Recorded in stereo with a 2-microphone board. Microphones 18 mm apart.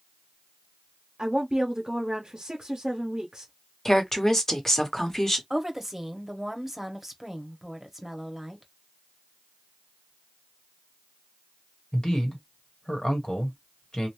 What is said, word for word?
I won't be able to go around for six or seven weeks. Characteristics of Confucius. Over the scene, the warm sun of spring poured its mellow light. Indeed, her uncle, James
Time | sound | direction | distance
1.2 | a woman speaking | 45° right (ahead or behind) | 0.7 m
3.9 | a woman speaking | 20° left (ahead or behind) | 0.9 m
5.5 | a woman speaking | 20° right (ahead or behind) | 0.9 m
11.9 | a man speaking | 55° left (ahead or behind) | 1.2 m